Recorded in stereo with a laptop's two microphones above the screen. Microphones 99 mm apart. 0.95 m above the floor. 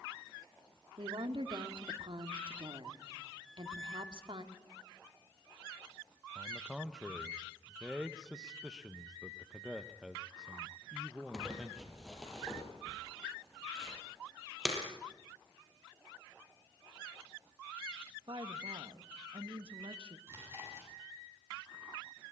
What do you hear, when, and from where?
1.0 s a woman speaking: 60° right (ahead or behind), 2.0 m
3.4 s a squeak: 5° left (ahead or behind), 0.7 m
6.3 s a man speaking: 5° right (ahead or behind), 0.6 m
11.3 s crumpling: centre (ahead or behind), 5.5 m
18.3 s a woman speaking: 55° right (ahead or behind), 1.5 m
20.3 s chewing: 25° right (ahead or behind), 9.5 m